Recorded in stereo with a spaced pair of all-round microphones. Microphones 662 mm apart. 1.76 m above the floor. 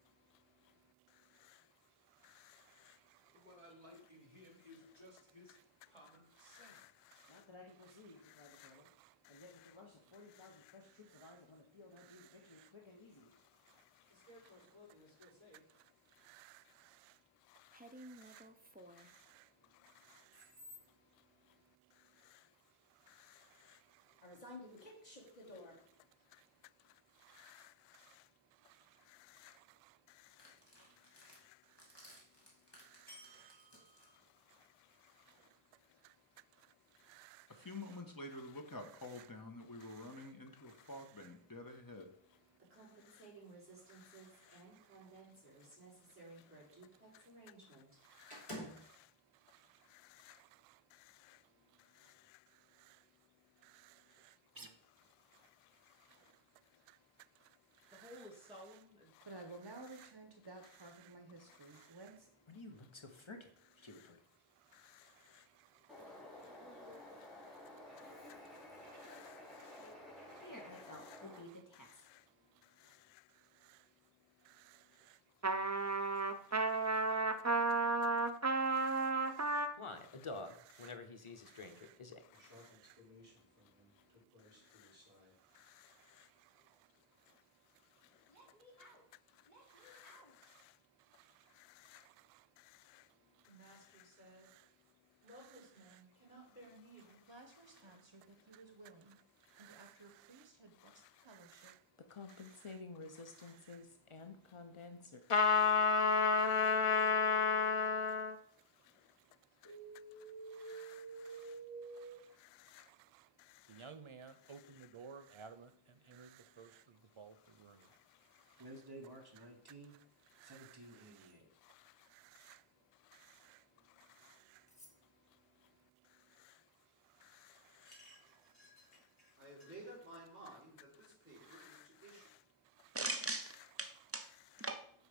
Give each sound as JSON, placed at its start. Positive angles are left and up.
{"t": 3.3, "sound": "a man speaking", "side_deg": -10, "distance_m": 2.5}
{"t": 7.3, "sound": "a man speaking", "side_deg": 45, "distance_m": 1.1}
{"t": 14.1, "sound": "a man speaking", "side_deg": -35, "distance_m": 5.0}
{"t": 17.7, "sound": "a woman speaking", "side_deg": -15, "distance_m": 0.6}
{"t": 20.3, "sound": "keys jangling", "side_deg": -15, "distance_m": 5.0}
{"t": 24.2, "sound": "a woman speaking", "side_deg": 85, "distance_m": 3.0}
{"t": 30.4, "sound": "tearing paper", "side_deg": 40, "distance_m": 2.0}
{"t": 33.1, "sound": "a bell", "side_deg": 35, "distance_m": 3.5}
{"t": 37.5, "sound": "a man speaking", "side_deg": 30, "distance_m": 1.1}
{"t": 42.6, "sound": "a woman speaking", "side_deg": -20, "distance_m": 5.0}
{"t": 48.3, "sound": "a door slam", "side_deg": 50, "distance_m": 2.5}
{"t": 54.5, "sound": "a guitar", "side_deg": -35, "distance_m": 0.6}
{"t": 57.9, "sound": "a woman speaking", "side_deg": -10, "distance_m": 2.5}
{"t": 59.2, "sound": "a woman speaking", "side_deg": -40, "distance_m": 0.8}
{"t": 62.5, "sound": "a man speaking", "side_deg": 45, "distance_m": 1.1}
{"t": 65.9, "sound": "a bird", "side_deg": 0, "distance_m": 3.0}
{"t": 70.4, "sound": "a woman speaking", "side_deg": 30, "distance_m": 2.0}
{"t": 75.4, "sound": "a trumpet", "side_deg": -25, "distance_m": 0.5}
{"t": 79.8, "sound": "a man speaking", "side_deg": 50, "distance_m": 0.9}
{"t": 82.3, "sound": "a man speaking", "side_deg": -25, "distance_m": 5.5}
{"t": 88.3, "sound": "a woman speaking", "side_deg": 65, "distance_m": 3.5}
{"t": 93.5, "sound": "a woman speaking", "side_deg": -20, "distance_m": 5.5}
{"t": 97.3, "sound": "a woman speaking", "side_deg": -45, "distance_m": 0.8}
{"t": 102.0, "sound": "a woman speaking", "side_deg": 50, "distance_m": 0.7}
{"t": 105.3, "sound": "a trumpet", "side_deg": 55, "distance_m": 0.6}
{"t": 109.7, "sound": "an alarm", "side_deg": -55, "distance_m": 3.0}
{"t": 113.7, "sound": "a man speaking", "side_deg": -50, "distance_m": 0.6}
{"t": 118.6, "sound": "a man speaking", "side_deg": -35, "distance_m": 1.3}
{"t": 124.7, "sound": "cutlery clinking", "side_deg": 10, "distance_m": 1.1}
{"t": 127.8, "sound": "a clink", "side_deg": 65, "distance_m": 2.5}
{"t": 129.4, "sound": "a man speaking", "side_deg": -20, "distance_m": 4.5}
{"t": 132.9, "sound": "crushing", "side_deg": -25, "distance_m": 0.6}